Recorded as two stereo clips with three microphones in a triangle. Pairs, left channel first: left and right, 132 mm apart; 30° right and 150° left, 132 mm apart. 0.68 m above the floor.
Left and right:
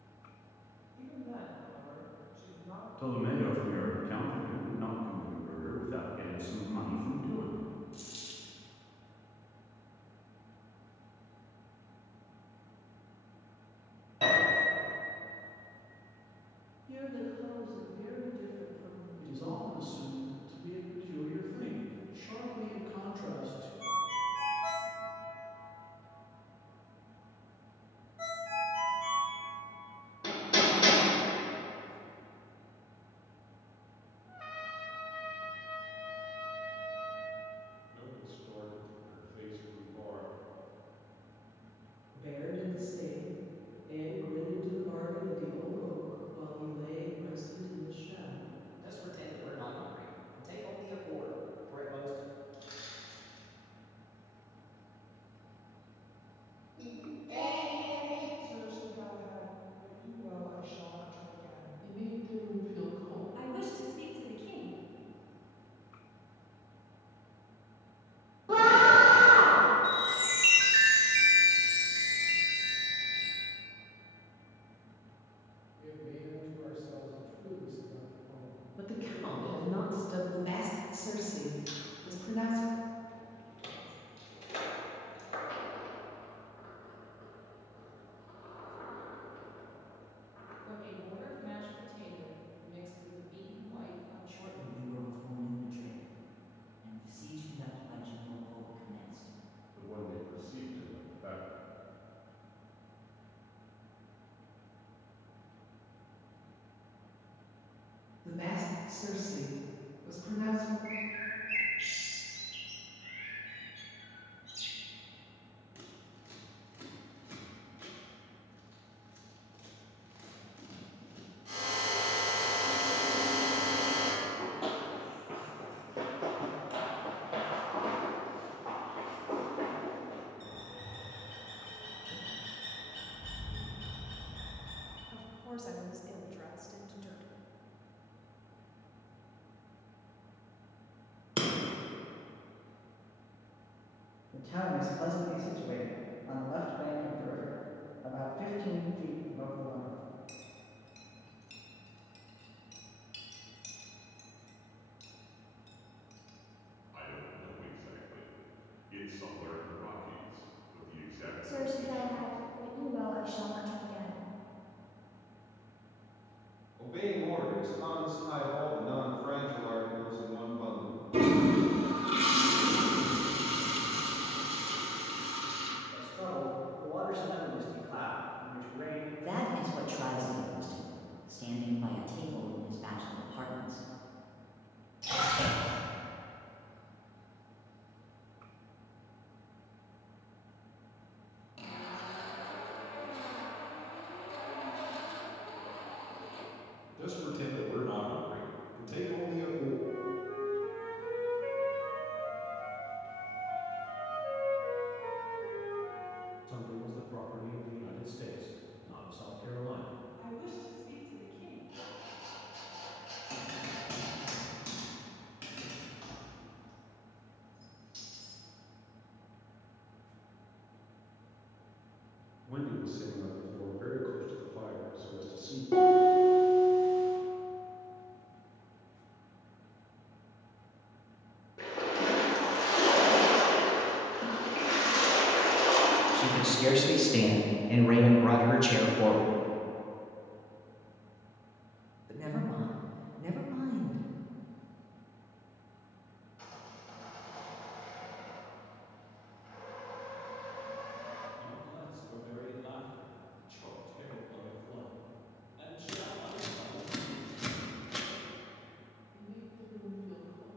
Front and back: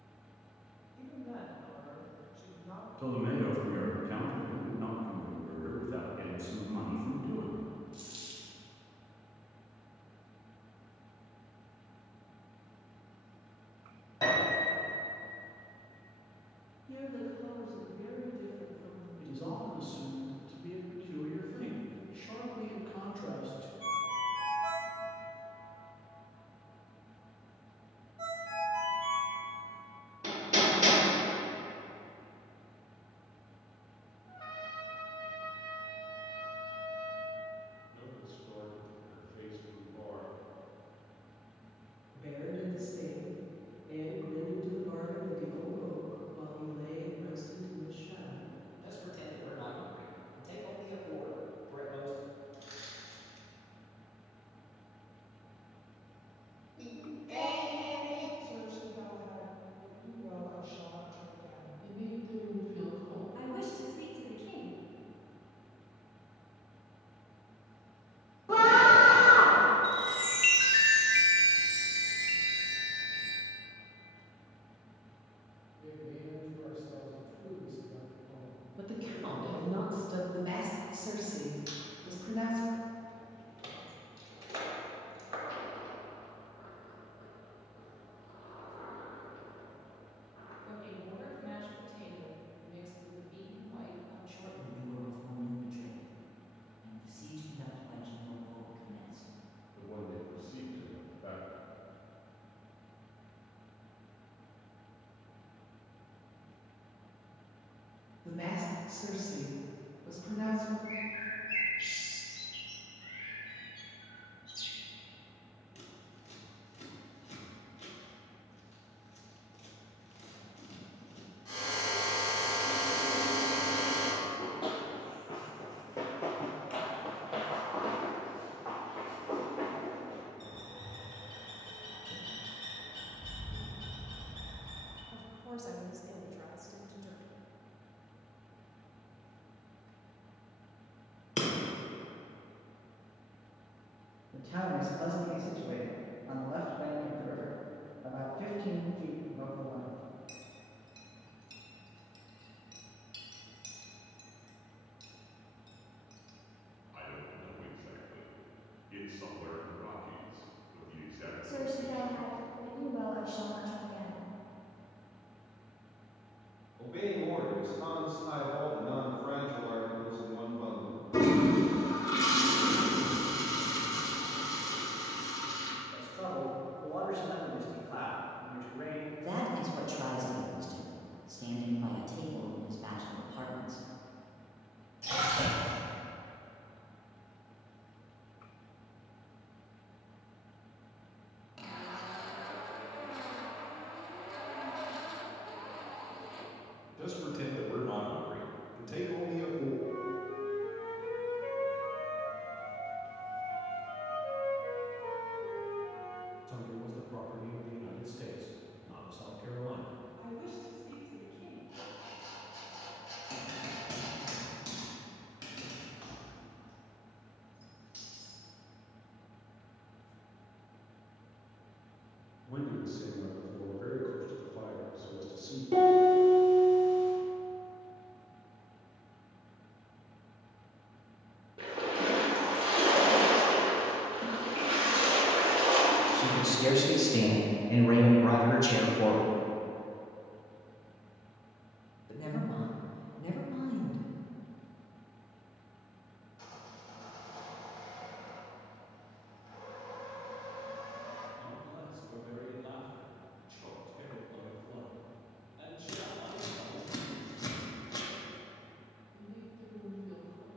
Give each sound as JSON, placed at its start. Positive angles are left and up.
{"t": 0.9, "sound": "a woman speaking", "azimuth_deg": -110, "distance_m": 1.0}
{"t": 3.0, "sound": "a man speaking", "azimuth_deg": 140, "distance_m": 0.8}
{"t": 7.9, "sound": "a dropped coin", "azimuth_deg": 115, "distance_m": 0.5}
{"t": 14.2, "sound": "a piano", "azimuth_deg": -90, "distance_m": 1.7}
{"t": 16.9, "sound": "a woman speaking", "azimuth_deg": -90, "distance_m": 0.8}
{"t": 19.2, "sound": "a man speaking", "azimuth_deg": -105, "distance_m": 1.2}
{"t": 23.8, "sound": "a ringtone", "azimuth_deg": -160, "distance_m": 1.7}
{"t": 30.2, "sound": "hammering", "azimuth_deg": 140, "distance_m": 1.1}
{"t": 34.3, "sound": "a trumpet", "azimuth_deg": -5, "distance_m": 0.5}
{"t": 37.9, "sound": "a man speaking", "azimuth_deg": -70, "distance_m": 1.0}
{"t": 42.1, "sound": "a woman speaking", "azimuth_deg": -120, "distance_m": 2.0}
{"t": 48.8, "sound": "a man speaking", "azimuth_deg": -35, "distance_m": 1.4}
{"t": 52.5, "sound": "crushing", "azimuth_deg": 135, "distance_m": 0.9}
{"t": 56.8, "sound": "singing", "azimuth_deg": -125, "distance_m": 0.5}
{"t": 58.4, "sound": "a woman speaking", "azimuth_deg": -160, "distance_m": 1.3}
{"t": 61.8, "sound": "a woman speaking", "azimuth_deg": 170, "distance_m": 1.4}
{"t": 63.4, "sound": "a woman speaking", "azimuth_deg": -90, "distance_m": 1.2}
{"t": 68.5, "sound": "a scream", "azimuth_deg": -75, "distance_m": 1.3}
{"t": 69.8, "sound": "a chime", "azimuth_deg": -35, "distance_m": 0.8}
{"t": 75.8, "sound": "a man speaking", "azimuth_deg": -170, "distance_m": 1.9}
{"t": 78.8, "sound": "a woman speaking", "azimuth_deg": 160, "distance_m": 0.8}
{"t": 80.3, "sound": "a woman speaking", "azimuth_deg": 110, "distance_m": 0.9}
{"t": 81.7, "sound": "a squeak", "azimuth_deg": 100, "distance_m": 1.0}
{"t": 85.5, "sound": "a dropped coin", "azimuth_deg": 20, "distance_m": 1.0}
{"t": 90.7, "sound": "a woman speaking", "azimuth_deg": -125, "distance_m": 1.8}
{"t": 94.3, "sound": "a man speaking", "azimuth_deg": -125, "distance_m": 1.8}
{"t": 99.8, "sound": "a man speaking", "azimuth_deg": -40, "distance_m": 0.8}
{"t": 108.2, "sound": "a woman speaking", "azimuth_deg": -100, "distance_m": 1.3}
{"t": 110.8, "sound": "a bird", "azimuth_deg": -85, "distance_m": 0.5}
{"t": 115.8, "sound": "scissors", "azimuth_deg": -15, "distance_m": 0.7}
{"t": 121.5, "sound": "a drill", "azimuth_deg": -85, "distance_m": 1.5}
{"t": 124.2, "sound": "running footsteps", "azimuth_deg": 10, "distance_m": 1.2}
{"t": 130.4, "sound": "a bird", "azimuth_deg": -155, "distance_m": 1.1}
{"t": 135.1, "sound": "a woman speaking", "azimuth_deg": 170, "distance_m": 0.5}
{"t": 141.4, "sound": "breaking glass", "azimuth_deg": -45, "distance_m": 0.7}
{"t": 144.3, "sound": "a man speaking", "azimuth_deg": 130, "distance_m": 0.6}
{"t": 150.3, "sound": "a clink", "azimuth_deg": 100, "distance_m": 0.5}
{"t": 156.9, "sound": "a man speaking", "azimuth_deg": -140, "distance_m": 1.1}
{"t": 161.4, "sound": "a woman speaking", "azimuth_deg": 5, "distance_m": 0.6}
{"t": 166.8, "sound": "a man speaking", "azimuth_deg": -135, "distance_m": 1.8}
{"t": 171.1, "sound": "a toilet flushing", "azimuth_deg": -85, "distance_m": 0.5}
{"t": 175.9, "sound": "a man speaking", "azimuth_deg": -75, "distance_m": 1.2}
{"t": 179.2, "sound": "a man speaking", "azimuth_deg": -160, "distance_m": 0.8}
{"t": 185.0, "sound": "a splash", "azimuth_deg": -145, "distance_m": 1.5}
{"t": 191.6, "sound": "a zipper", "azimuth_deg": 60, "distance_m": 0.6}
{"t": 197.0, "sound": "a man speaking", "azimuth_deg": -115, "distance_m": 1.4}
{"t": 199.8, "sound": "a flute", "azimuth_deg": -15, "distance_m": 0.7}
{"t": 206.5, "sound": "a man speaking", "azimuth_deg": 65, "distance_m": 1.2}
{"t": 210.2, "sound": "a woman speaking", "azimuth_deg": 120, "distance_m": 1.7}
{"t": 211.7, "sound": "an alarm clock", "azimuth_deg": -90, "distance_m": 2.0}
{"t": 213.3, "sound": "typing on a keyboard", "azimuth_deg": -160, "distance_m": 1.0}
{"t": 216.0, "sound": "keys jangling", "azimuth_deg": -135, "distance_m": 0.8}
{"t": 222.5, "sound": "a man speaking", "azimuth_deg": -20, "distance_m": 0.8}
{"t": 225.7, "sound": "a piano", "azimuth_deg": 140, "distance_m": 1.2}
{"t": 231.6, "sound": "a splash", "azimuth_deg": 135, "distance_m": 0.7}
{"t": 236.1, "sound": "a man speaking", "azimuth_deg": 10, "distance_m": 0.6}
{"t": 242.1, "sound": "a woman speaking", "azimuth_deg": -30, "distance_m": 0.6}
{"t": 246.4, "sound": "sawing", "azimuth_deg": 10, "distance_m": 0.7}
{"t": 251.4, "sound": "a man speaking", "azimuth_deg": 115, "distance_m": 1.0}
{"t": 255.9, "sound": "scissors", "azimuth_deg": 0, "distance_m": 0.5}
{"t": 259.1, "sound": "a woman speaking", "azimuth_deg": 155, "distance_m": 1.5}